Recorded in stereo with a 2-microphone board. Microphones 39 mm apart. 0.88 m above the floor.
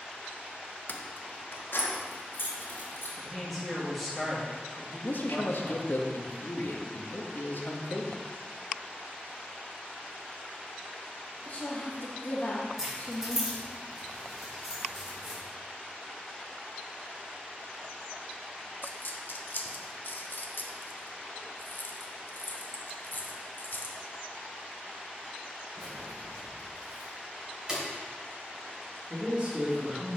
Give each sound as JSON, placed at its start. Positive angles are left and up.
{"t": 0.9, "sound": "keys jangling", "side_deg": 55, "distance_m": 0.5}
{"t": 3.2, "sound": "a man speaking", "side_deg": 5, "distance_m": 1.6}
{"t": 5.0, "sound": "a man speaking", "side_deg": 60, "distance_m": 0.9}
{"t": 11.4, "sound": "a woman speaking", "side_deg": 40, "distance_m": 1.0}
{"t": 12.8, "sound": "keys jangling", "side_deg": -5, "distance_m": 2.5}
{"t": 18.8, "sound": "a dropped coin", "side_deg": 60, "distance_m": 0.7}
{"t": 25.8, "sound": "keys jangling", "side_deg": -15, "distance_m": 2.5}
{"t": 29.1, "sound": "a man speaking", "side_deg": -25, "distance_m": 1.8}